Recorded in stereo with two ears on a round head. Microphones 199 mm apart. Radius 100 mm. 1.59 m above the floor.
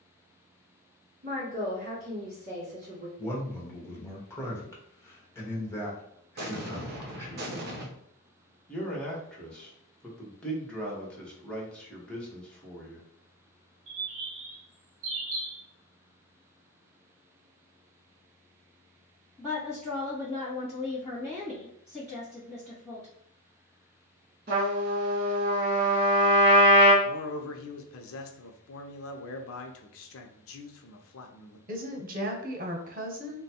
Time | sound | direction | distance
1.2 | a woman speaking | 40° right (ahead or behind) | 1.8 m
3.2 | a man speaking | 10° left (ahead or behind) | 1.3 m
6.4 | an explosion | 50° right (ahead or behind) | 0.8 m
8.7 | a man speaking | 5° left (ahead or behind) | 1.3 m
13.9 | a bird | 60° right (ahead or behind) | 0.8 m
19.4 | a woman speaking | 15° left (ahead or behind) | 1.8 m
24.5 | a trumpet | 45° right (ahead or behind) | 1.7 m
27.0 | a man speaking | 65° left (ahead or behind) | 0.7 m
31.7 | a woman speaking | 40° right (ahead or behind) | 0.9 m